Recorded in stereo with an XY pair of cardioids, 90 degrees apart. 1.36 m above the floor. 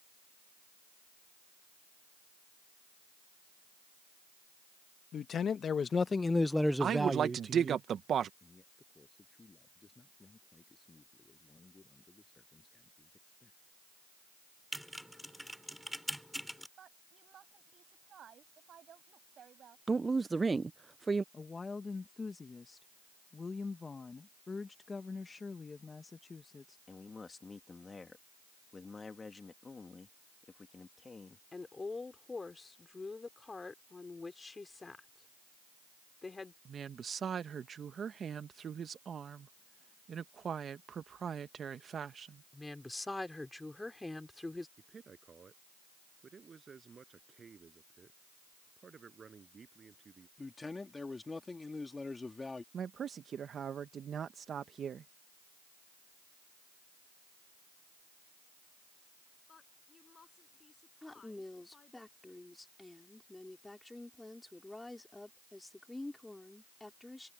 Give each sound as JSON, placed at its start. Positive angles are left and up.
{"t": 5.1, "sound": "a man speaking", "azimuth_deg": 65}
{"t": 6.8, "sound": "a man speaking", "azimuth_deg": -65}
{"t": 8.4, "sound": "a man speaking", "azimuth_deg": 30}
{"t": 14.7, "sound": "typing on a keyboard", "azimuth_deg": 0}
{"t": 16.8, "sound": "a woman speaking", "azimuth_deg": -65}
{"t": 19.9, "sound": "a woman speaking", "azimuth_deg": -25}
{"t": 21.3, "sound": "a woman speaking", "azimuth_deg": 35}
{"t": 26.9, "sound": "a man speaking", "azimuth_deg": 35}
{"t": 31.5, "sound": "a woman speaking", "azimuth_deg": 30}
{"t": 36.6, "sound": "a woman speaking", "azimuth_deg": -55}
{"t": 42.5, "sound": "a woman speaking", "azimuth_deg": 15}
{"t": 44.8, "sound": "a man speaking", "azimuth_deg": -40}
{"t": 50.4, "sound": "a man speaking", "azimuth_deg": 25}
{"t": 52.7, "sound": "a man speaking", "azimuth_deg": -60}
{"t": 59.5, "sound": "a woman speaking", "azimuth_deg": 40}
{"t": 61.0, "sound": "a woman speaking", "azimuth_deg": 15}